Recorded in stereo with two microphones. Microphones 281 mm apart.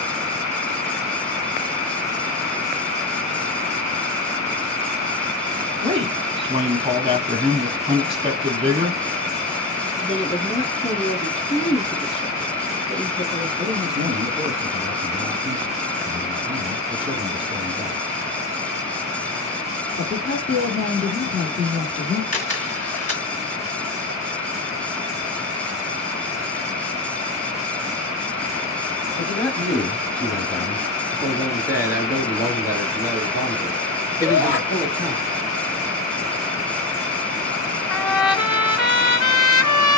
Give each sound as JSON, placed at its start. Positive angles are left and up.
{"t": 5.8, "sound": "a man speaking", "side_deg": -20, "distance_m": 1.1}
{"t": 10.0, "sound": "a woman speaking", "side_deg": 20, "distance_m": 2.0}
{"t": 13.6, "sound": "a man speaking", "side_deg": -5, "distance_m": 1.7}
{"t": 20.0, "sound": "a woman speaking", "side_deg": 25, "distance_m": 1.3}
{"t": 22.3, "sound": "a camera shutter", "side_deg": 30, "distance_m": 1.7}
{"t": 29.2, "sound": "a man speaking", "side_deg": 20, "distance_m": 1.6}
{"t": 31.1, "sound": "a man speaking", "side_deg": 35, "distance_m": 3.5}
{"t": 34.2, "sound": "a shout", "side_deg": 40, "distance_m": 2.5}
{"t": 37.9, "sound": "a trumpet", "side_deg": 15, "distance_m": 1.2}